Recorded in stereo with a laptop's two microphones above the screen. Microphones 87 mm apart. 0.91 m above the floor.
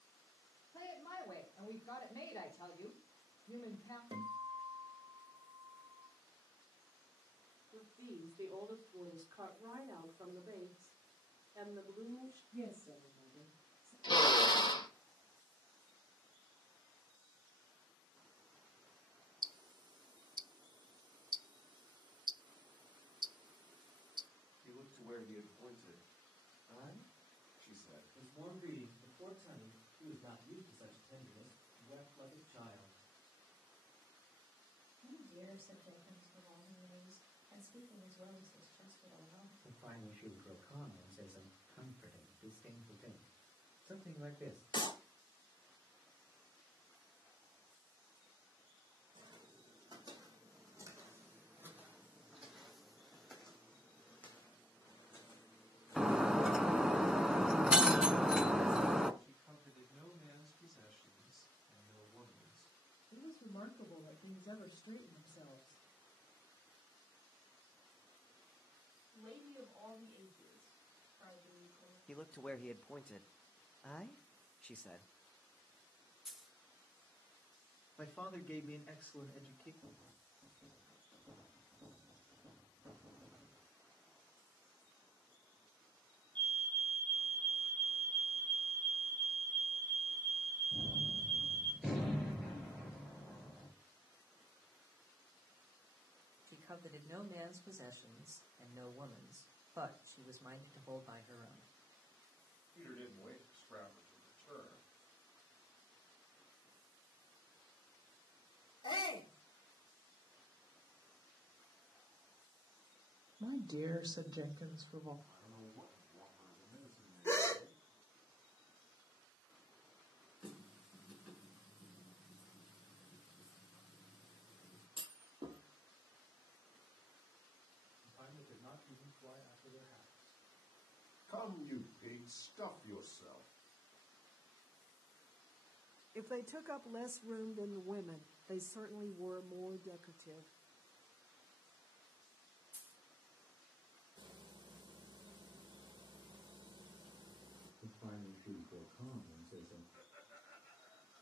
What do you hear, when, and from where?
0.7 s a woman speaking: 40° left (ahead or behind), 3 m
4.1 s a guitar: 70° right (ahead or behind), 1.8 m
7.7 s a woman speaking: 40° right (ahead or behind), 3 m
12.5 s a woman speaking: 10° right (ahead or behind), 8 m
14.0 s a drill: 60° left (ahead or behind), 1.6 m
19.4 s ticking: 60° right (ahead or behind), 0.6 m
24.6 s a man speaking: 20° right (ahead or behind), 7.5 m
28.1 s a man speaking: 30° right (ahead or behind), 3.5 m
35.0 s a woman speaking: 25° right (ahead or behind), 4 m
39.6 s a man speaking: 15° right (ahead or behind), 3.5 m
44.7 s a clap: 65° left (ahead or behind), 1.9 m
49.1 s footsteps: 60° right (ahead or behind), 2 m; by 57.0 s 35° left (ahead or behind), 3 m
56.0 s breaking glass: 10° right (ahead or behind), 0.8 m
59.2 s a man speaking: centre (ahead or behind), 4.5 m
63.1 s a woman speaking: 60° left (ahead or behind), 2 m
69.1 s a woman speaking: 20° right (ahead or behind), 7.5 m
72.1 s a man speaking: 15° left (ahead or behind), 0.6 m
76.2 s a dropped coin: 5° right (ahead or behind), 0.7 m
78.0 s a man speaking: 15° left (ahead or behind), 2.5 m
79.8 s a rattle: 30° right (ahead or behind), 3 m
86.3 s a fire alarm: 15° left (ahead or behind), 5 m
90.7 s a gunshot: 5° right (ahead or behind), 4 m
96.5 s a man speaking: 35° right (ahead or behind), 1.4 m
102.7 s a man speaking: 15° left (ahead or behind), 4.5 m
108.8 s a shout: 75° left (ahead or behind), 3 m
113.4 s a woman speaking: 50° right (ahead or behind), 1.4 m
115.3 s a man speaking: 35° right (ahead or behind), 7.5 m
117.2 s a gasp: 30° left (ahead or behind), 1.4 m
120.4 s a running tap: 10° right (ahead or behind), 8 m
125.0 s a clunk: 75° right (ahead or behind), 1.2 m
128.0 s a man speaking: 20° right (ahead or behind), 6 m
131.3 s a man speaking: 45° left (ahead or behind), 2 m
136.2 s a woman speaking: 25° right (ahead or behind), 0.6 m
142.7 s a dropped coin: 25° right (ahead or behind), 0.7 m
144.2 s a hiss: 60° right (ahead or behind), 1.2 m
147.8 s a man speaking: 50° right (ahead or behind), 2.5 m
149.9 s laughter: 20° right (ahead or behind), 7 m